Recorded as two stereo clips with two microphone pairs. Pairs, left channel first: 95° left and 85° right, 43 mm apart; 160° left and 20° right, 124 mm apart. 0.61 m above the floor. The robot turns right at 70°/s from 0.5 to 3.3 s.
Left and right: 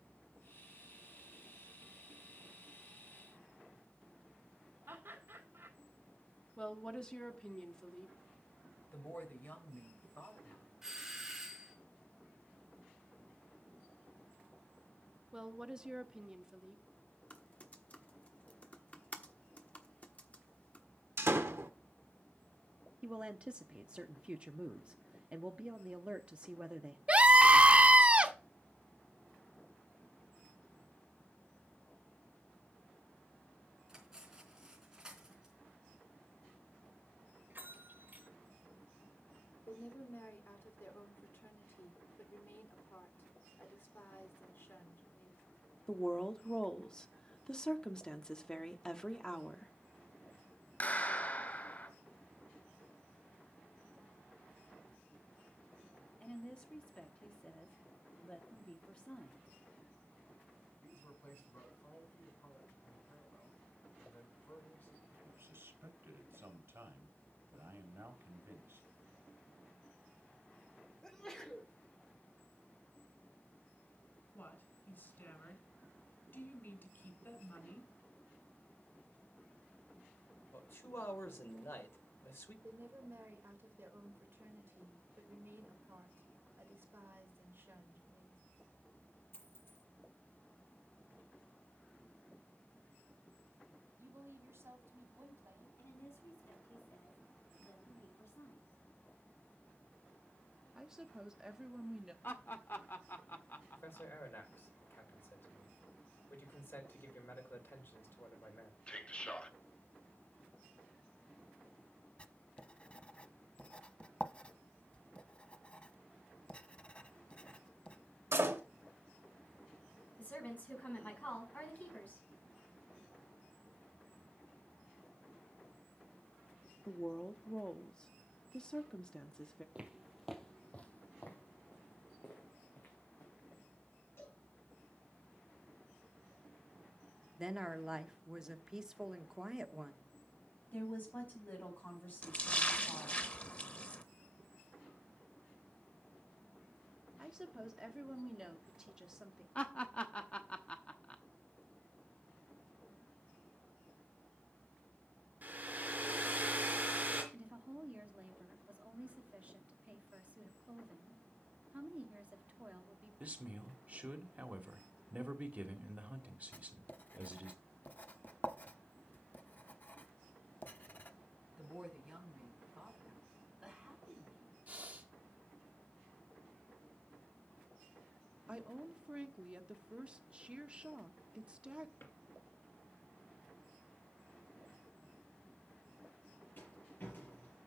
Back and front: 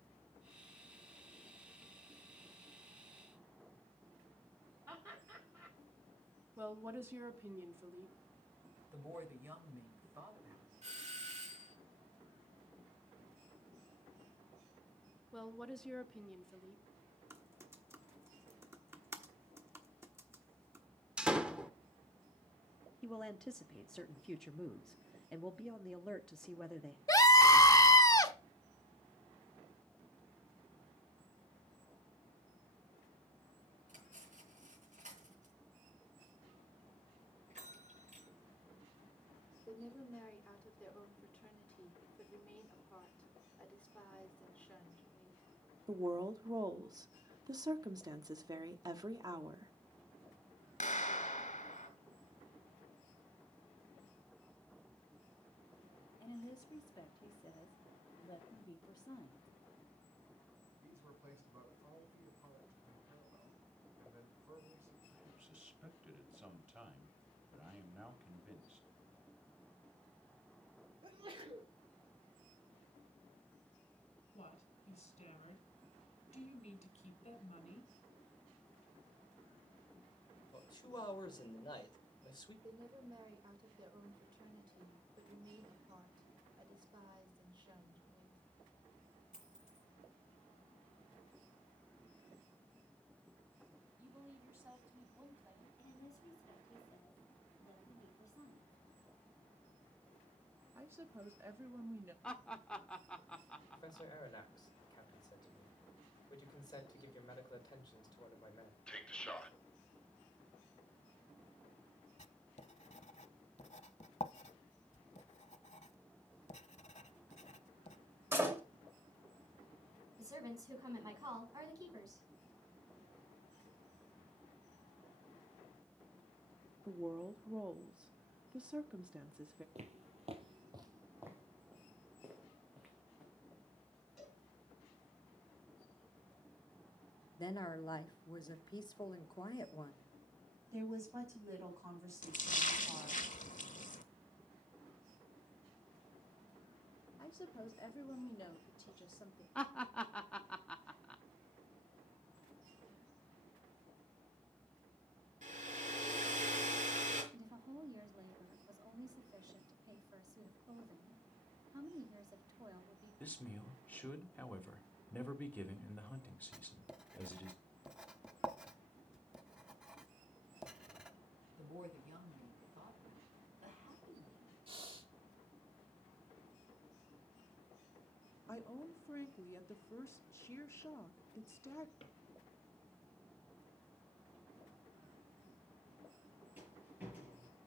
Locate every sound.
4.9 s laughter: 90° right, 2.5 m
6.6 s a woman speaking: 40° left, 1.3 m
8.9 s a woman speaking: 50° left, 3 m
10.8 s a doorbell: 10° right, 2.0 m
15.3 s a woman speaking: 130° right, 0.8 m
17.3 s typing on a keyboard: 50° left, 1.2 m
21.2 s a door slam: 105° right, 0.8 m
23.0 s a man speaking: 125° right, 0.6 m
27.1 s a scream: 145° right, 1.1 m
33.9 s cutlery clinking: 10° right, 4 m
37.5 s a bell: 45° right, 3.5 m
39.7 s a woman speaking: 85° left, 1.8 m
45.9 s a woman speaking: 30° left, 0.9 m
50.8 s a clap: 145° left, 2.5 m
56.2 s a woman speaking: 130° left, 1.1 m
60.8 s a man speaking: 55° left, 6.5 m
65.1 s a man speaking: 100° right, 3 m
71.0 s a sneeze: 20° left, 1.7 m
74.3 s a woman speaking: 135° left, 3 m
80.5 s a man speaking: 110° left, 1.8 m
82.6 s a woman speaking: 70° right, 3 m
89.3 s a dropped coin: 65° left, 7 m
94.0 s a woman speaking: 95° right, 3.5 m
95.8 s a woman speaking: 95° left, 5.5 m
100.8 s a woman speaking: 50° right, 0.7 m
102.2 s laughter: 80° left, 1.4 m
103.7 s a man speaking: 105° left, 3 m
108.9 s a man speaking: 90° left, 1.0 m
112.2 s writing: 155° left, 0.8 m
118.3 s a door slam: 90° right, 2 m
120.2 s a woman speaking: 40° left, 4 m
126.8 s a woman speaking: 55° left, 0.6 m
129.8 s footsteps: 30° right, 1.2 m; by 133.3 s 70° left, 4.5 m
134.2 s a cowbell: 65° left, 6 m
137.4 s a woman speaking: 155° right, 0.9 m
140.7 s a woman speaking: 45° left, 4 m
142.2 s a splash: 150° left, 1.0 m
147.2 s a woman speaking: 155° right, 1.4 m
149.6 s laughter: 95° left, 1.0 m
155.4 s a hair dryer: 35° right, 4 m
157.3 s a woman speaking: 65° right, 1.3 m
163.2 s a man speaking: 130° right, 1.8 m
166.5 s writing: 65° left, 0.8 m
171.6 s a woman speaking: 10° right, 5 m
174.7 s breathing: 50° right, 1.4 m
178.5 s a woman speaking: 140° right, 1.0 m
182.0 s a drawer: 115° left, 2.5 m
186.6 s a rattle: 55° left, 5.5 m